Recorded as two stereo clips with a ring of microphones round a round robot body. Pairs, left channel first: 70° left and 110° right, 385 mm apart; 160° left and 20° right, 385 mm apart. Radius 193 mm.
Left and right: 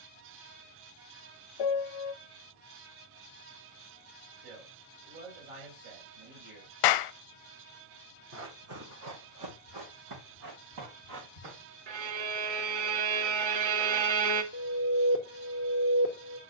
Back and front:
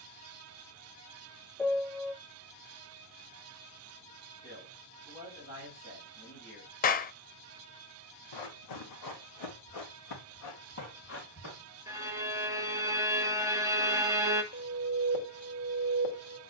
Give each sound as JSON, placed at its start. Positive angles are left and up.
{"t": 1.6, "sound": "a piano", "azimuth_deg": 70, "distance_m": 0.5}
{"t": 4.4, "sound": "a man speaking", "azimuth_deg": -140, "distance_m": 5.5}
{"t": 6.8, "sound": "a clap", "azimuth_deg": 90, "distance_m": 0.6}
{"t": 8.3, "sound": "running footsteps", "azimuth_deg": -170, "distance_m": 2.0}
{"t": 11.9, "sound": "a violin", "azimuth_deg": -105, "distance_m": 1.1}
{"t": 14.5, "sound": "an alarm", "azimuth_deg": -175, "distance_m": 2.0}